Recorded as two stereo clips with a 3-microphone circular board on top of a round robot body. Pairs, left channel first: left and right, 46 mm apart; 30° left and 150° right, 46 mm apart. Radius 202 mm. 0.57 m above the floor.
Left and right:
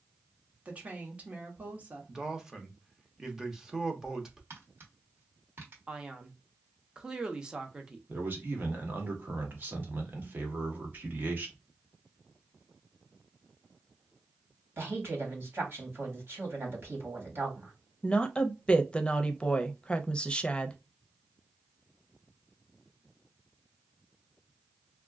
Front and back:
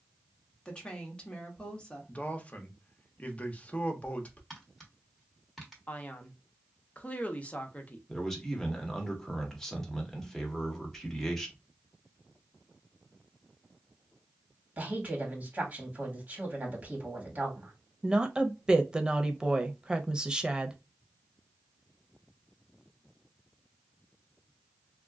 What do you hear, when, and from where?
0.7 s a woman speaking: 35° right, 1.1 m
2.1 s a man speaking: 20° right, 1.1 m
4.5 s tapping: 60° right, 1.1 m
5.9 s a man speaking: 20° right, 0.9 m
8.1 s a man speaking: 50° right, 1.2 m
14.8 s a woman speaking: 105° right, 1.9 m
18.0 s a woman speaking: 145° left, 0.8 m